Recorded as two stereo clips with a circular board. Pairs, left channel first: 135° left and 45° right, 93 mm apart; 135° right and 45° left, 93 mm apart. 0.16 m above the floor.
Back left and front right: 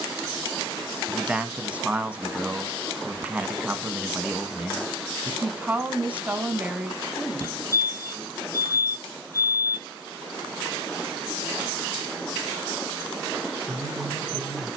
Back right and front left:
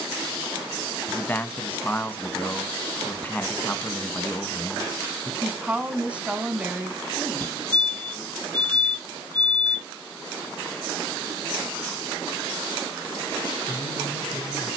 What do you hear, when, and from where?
1.1 s a man speaking: 95° right, 1.1 m
5.4 s a woman speaking: 5° right, 1.2 m
7.4 s a fire alarm: 75° right, 2.5 m
13.7 s a woman speaking: 145° right, 3.5 m